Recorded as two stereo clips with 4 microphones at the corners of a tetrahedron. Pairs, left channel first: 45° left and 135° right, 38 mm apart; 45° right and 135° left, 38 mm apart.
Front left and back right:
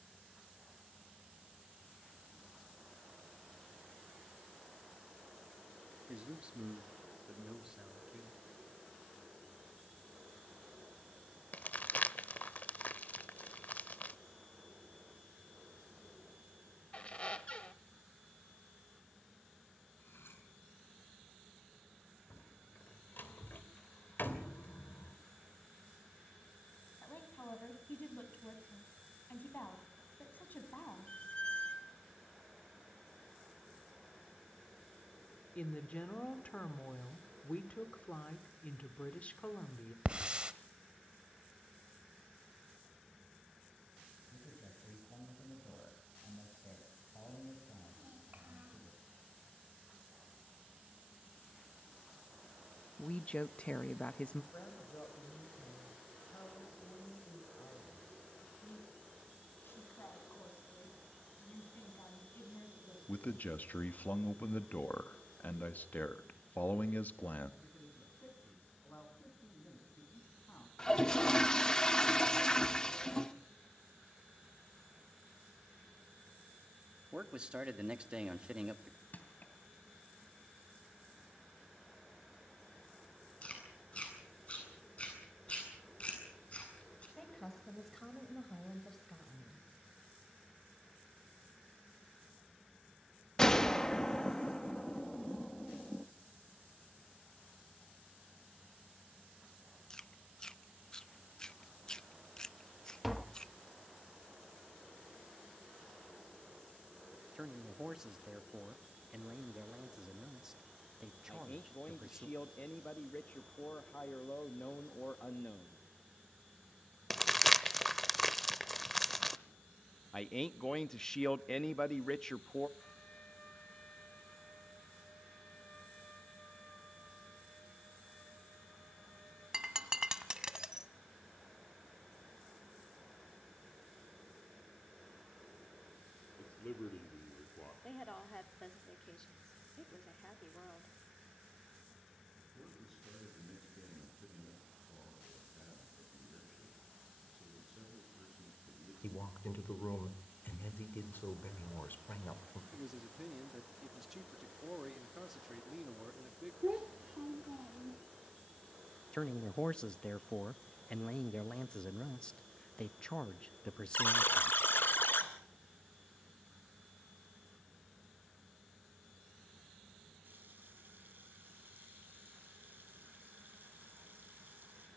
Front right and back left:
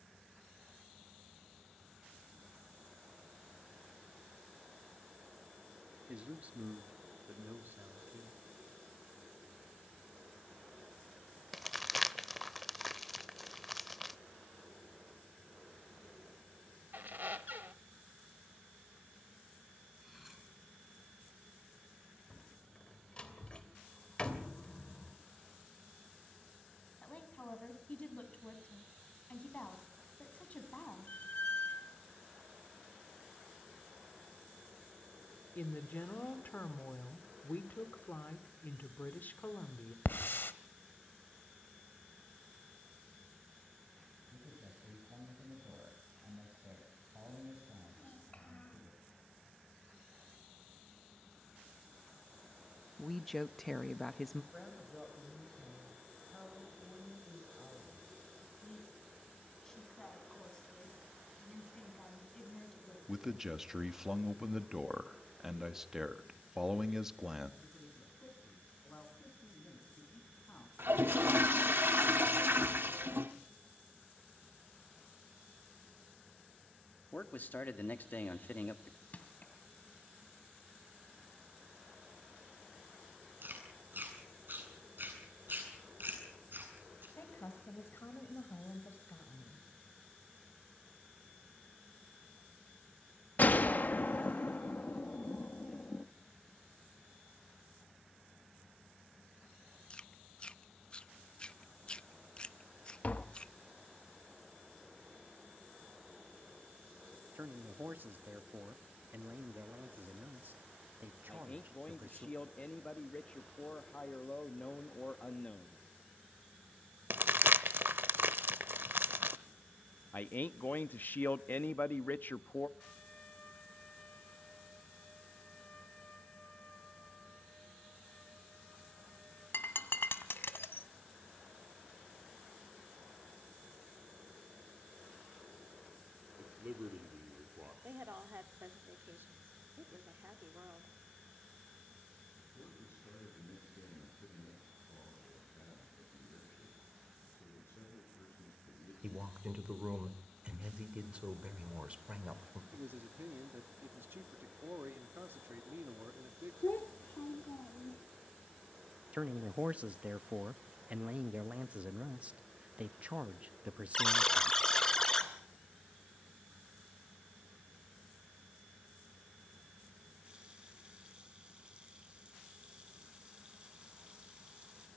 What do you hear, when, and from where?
6.1 s a man speaking: 175° right, 1.5 m; by 8.4 s 150° left, 2.5 m
11.5 s crumpling: 45° left, 0.6 m
16.9 s a squeak: 105° left, 1.1 m
20.0 s cutlery clinking: 50° left, 6.5 m
22.3 s a door slam: 20° left, 3 m
27.0 s a woman speaking: 10° left, 5 m
31.1 s a squeak: 10° right, 1.3 m
35.5 s a woman speaking: 5° right, 2.0 m
40.0 s a hiss: 70° right, 1.3 m
44.3 s a man speaking: 90° left, 6 m
47.9 s a child speaking: 100° right, 2.5 m
53.0 s a woman speaking: 35° left, 0.5 m
54.5 s a woman speaking: 35° left, 5 m
58.6 s a woman speaking: 30° left, 7.5 m
63.1 s a man speaking: 60° left, 1.4 m
67.6 s a man speaking: 5° left, 8 m
70.8 s a toilet flushing: 115° left, 1.3 m
77.1 s a man speaking: 75° right, 1.7 m
79.1 s crushing: 5° left, 3 m
83.4 s chewing: 105° left, 8.5 m
87.2 s a woman speaking: 35° right, 3.5 m
93.4 s a gunshot: 25° right, 1.0 m
99.9 s chewing: 10° right, 0.6 m
103.0 s tapping: 50° right, 0.8 m
107.3 s a man speaking: 155° left, 1.1 m
111.3 s a man speaking: 5° left, 0.9 m
117.1 s crumpling: 130° left, 0.8 m
120.1 s a man speaking: 30° right, 0.7 m
122.8 s a trumpet: straight ahead, 8.5 m
129.5 s breaking glass: 65° right, 1.7 m
136.4 s a man speaking: 90° left, 1.8 m
137.8 s a woman speaking: 115° left, 1.8 m
142.5 s a man speaking: 45° right, 9 m
149.0 s a man speaking: 75° left, 2.5 m
152.7 s a man speaking: 145° left, 1.4 m
156.6 s a child speaking: 70° right, 0.9 m
159.1 s a man speaking: 100° left, 0.5 m
163.9 s a buzzer: 30° left, 1.8 m
170.2 s a running tap: 160° right, 5.5 m